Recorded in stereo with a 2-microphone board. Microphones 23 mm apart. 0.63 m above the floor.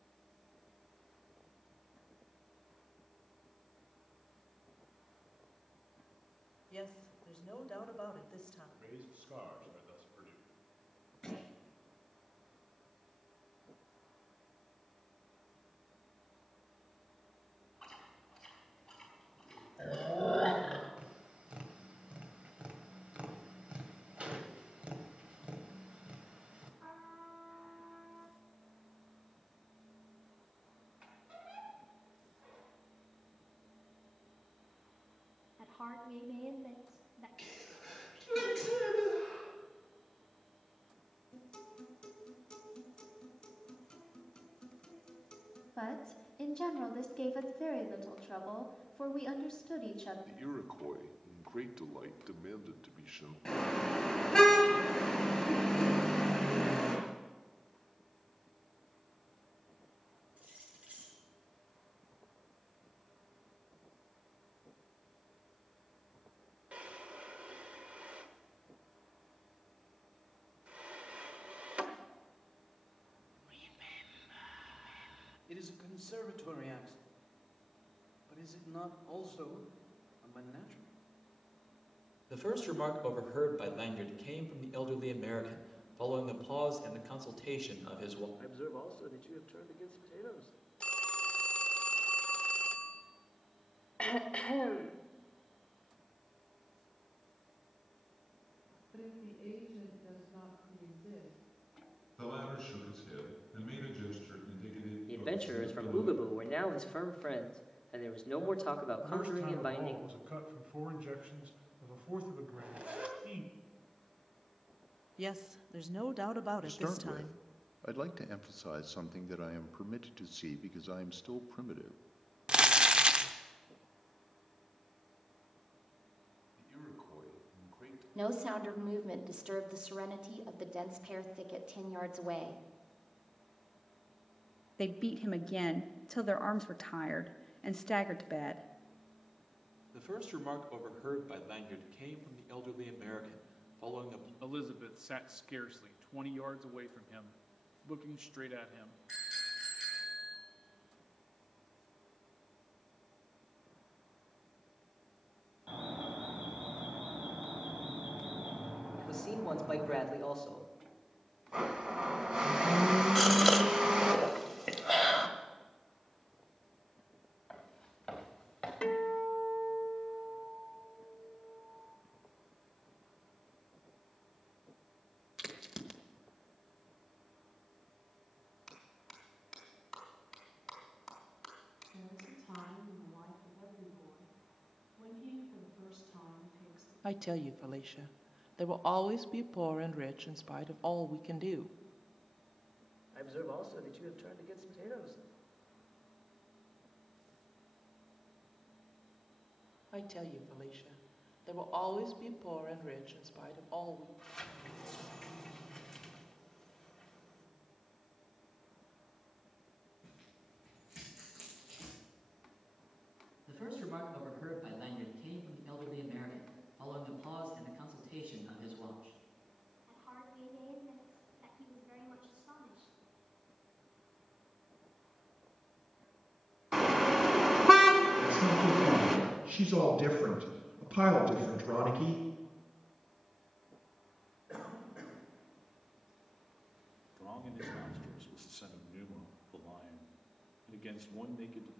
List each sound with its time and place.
6.7 s a woman speaking: 30° left (ahead or behind), 2 m
8.8 s a man speaking: 75° right (ahead or behind), 3 m
11.2 s a thud: 15° left (ahead or behind), 5.5 m
17.8 s chewing: 5° left (ahead or behind), 4 m
21.0 s tapping: 65° right (ahead or behind), 1.9 m
26.8 s a trumpet: 45° right (ahead or behind), 4 m
31.0 s a squeak: 55° right (ahead or behind), 4.5 m
35.6 s a woman speaking: 15° right (ahead or behind), 1.0 m
37.4 s a sneeze: 5° right (ahead or behind), 8.5 m
41.3 s a guitar: 30° left (ahead or behind), 2.5 m
45.8 s a woman speaking: 30° left (ahead or behind), 1.5 m
50.3 s a man speaking: 25° right (ahead or behind), 1.1 m
53.5 s a car horn: 15° left (ahead or behind), 6.5 m
60.4 s keys jangling: 80° right, 6.5 m
66.7 s a drawer: 80° right, 1.1 m
73.1 s whispering: 20° right (ahead or behind), 0.6 m
75.5 s a man speaking: centre (ahead or behind), 1.9 m
82.3 s a man speaking: 5° right (ahead or behind), 2.5 m
88.4 s a man speaking: 60° left (ahead or behind), 1.0 m
90.8 s a phone ringing: 50° left (ahead or behind), 1.2 m
94.0 s throat clearing: 60° left (ahead or behind), 1.0 m
98.9 s a woman speaking: 10° right (ahead or behind), 3 m
102.2 s a man speaking: 10° left (ahead or behind), 7 m
105.1 s a man speaking: 35° left (ahead or behind), 1.2 m
109.0 s a man speaking: 70° right (ahead or behind), 2.5 m
112.5 s a zipper: 85° right, 2 m
115.2 s a woman speaking: 15° right (ahead or behind), 0.5 m
116.7 s a man speaking: 10° left (ahead or behind), 0.6 m
122.5 s crumpling: 50° right (ahead or behind), 0.7 m
126.6 s a man speaking: 10° right (ahead or behind), 3 m
128.2 s a woman speaking: 40° right (ahead or behind), 1.5 m
134.8 s a woman speaking: 20° left (ahead or behind), 0.7 m
139.9 s a man speaking: 40° right (ahead or behind), 1.5 m
144.4 s a man speaking: 30° right (ahead or behind), 0.7 m
149.1 s a bicycle bell: 25° right (ahead or behind), 6 m
155.7 s an alarm: 70° right (ahead or behind), 4 m
159.0 s a man speaking: 10° left (ahead or behind), 2 m
161.5 s a blender: 35° right (ahead or behind), 1.7 m
163.2 s a gasp: centre (ahead or behind), 1.5 m
167.5 s footsteps: 20° left (ahead or behind), 4 m
168.8 s a guitar: 40° left (ahead or behind), 1.2 m
175.4 s a crack: 15° right (ahead or behind), 1.1 m
178.7 s a clap: centre (ahead or behind), 3.5 m
181.9 s a woman speaking: 25° right (ahead or behind), 6 m
187.0 s a woman speaking: 15° right (ahead or behind), 0.6 m
193.1 s a man speaking: 25° right (ahead or behind), 2 m
199.9 s a woman speaking: 25° left (ahead or behind), 1.4 m
204.2 s a sliding door: 10° left (ahead or behind), 1.2 m
210.0 s tearing paper: 20° right (ahead or behind), 9.5 m
213.5 s a man speaking: 80° right, 6.5 m
219.9 s a woman speaking: 70° right (ahead or behind), 6 m
226.7 s a car horn: 15° right (ahead or behind), 2.5 m
228.2 s a man speaking: 70° right (ahead or behind), 7 m
234.5 s a cough: 35° right (ahead or behind), 3.5 m
237.2 s a man speaking: 5° left (ahead or behind), 1.7 m